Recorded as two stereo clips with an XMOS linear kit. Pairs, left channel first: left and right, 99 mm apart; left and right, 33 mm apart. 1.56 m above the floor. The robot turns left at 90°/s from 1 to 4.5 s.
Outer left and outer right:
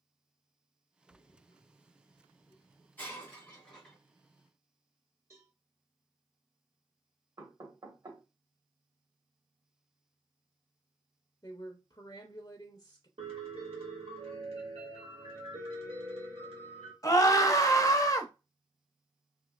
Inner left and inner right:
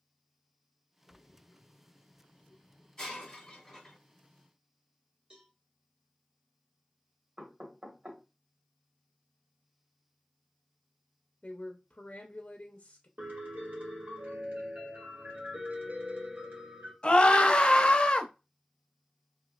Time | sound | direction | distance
1.1 | a splash | 25° left (ahead or behind) | 1.2 m
3.0 | breaking glass | 20° left (ahead or behind) | 1.5 m
5.3 | a cowbell | 30° right (ahead or behind) | 1.2 m
7.4 | knocking | 45° right (ahead or behind) | 1.5 m
11.4 | a woman speaking | 40° left (ahead or behind) | 0.6 m
13.2 | a piano | 80° right | 1.3 m
17.0 | a scream | 35° left (ahead or behind) | 0.6 m